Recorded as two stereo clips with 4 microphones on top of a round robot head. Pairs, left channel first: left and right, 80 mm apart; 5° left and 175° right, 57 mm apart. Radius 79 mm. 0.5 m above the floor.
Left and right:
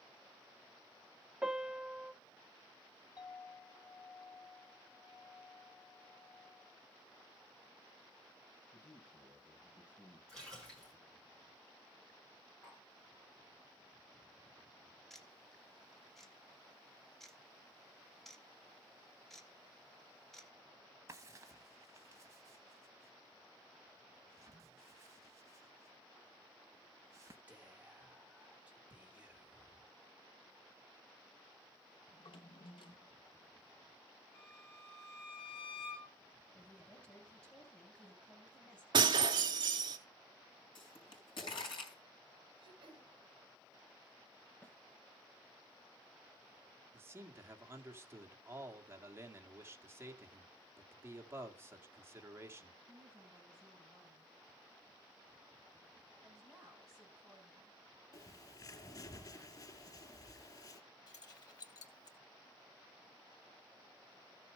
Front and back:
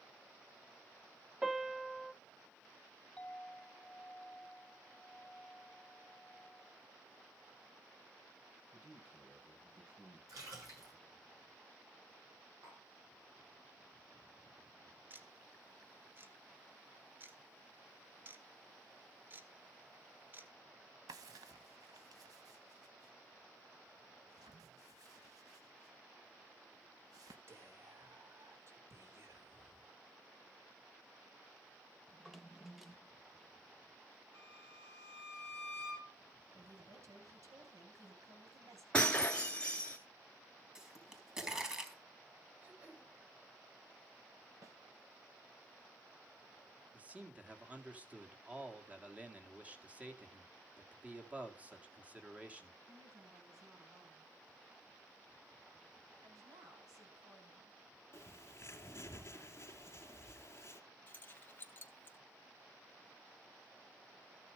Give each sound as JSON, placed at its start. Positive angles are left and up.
{"t": 1.4, "sound": "a piano", "azimuth_deg": -140, "distance_m": 1.0}
{"t": 3.2, "sound": "a clink", "azimuth_deg": 80, "distance_m": 1.1}
{"t": 8.7, "sound": "a man speaking", "azimuth_deg": 140, "distance_m": 5.0}
{"t": 10.3, "sound": "a splash", "azimuth_deg": 170, "distance_m": 9.5}
{"t": 12.6, "sound": "tapping", "azimuth_deg": 165, "distance_m": 7.0}
{"t": 15.1, "sound": "ticking", "azimuth_deg": 175, "distance_m": 1.4}
{"t": 21.1, "sound": "a drawer", "azimuth_deg": -150, "distance_m": 0.9}
{"t": 27.5, "sound": "whispering", "azimuth_deg": -160, "distance_m": 2.0}
{"t": 32.1, "sound": "a drawer", "azimuth_deg": 95, "distance_m": 1.2}
{"t": 34.3, "sound": "a violin", "azimuth_deg": 165, "distance_m": 7.5}
{"t": 36.5, "sound": "a woman speaking", "azimuth_deg": 170, "distance_m": 4.0}
{"t": 38.9, "sound": "breaking glass", "azimuth_deg": -75, "distance_m": 0.6}
{"t": 40.8, "sound": "a pop", "azimuth_deg": 105, "distance_m": 4.0}
{"t": 42.6, "sound": "throat clearing", "azimuth_deg": -120, "distance_m": 3.5}
{"t": 44.6, "sound": "a snare drum", "azimuth_deg": 160, "distance_m": 2.0}
{"t": 46.9, "sound": "a man speaking", "azimuth_deg": -125, "distance_m": 1.5}
{"t": 52.9, "sound": "a woman speaking", "azimuth_deg": 165, "distance_m": 5.5}
{"t": 56.2, "sound": "a woman speaking", "azimuth_deg": 175, "distance_m": 5.0}
{"t": 58.1, "sound": "a bird", "azimuth_deg": 45, "distance_m": 2.5}
{"t": 61.1, "sound": "keys jangling", "azimuth_deg": 55, "distance_m": 1.9}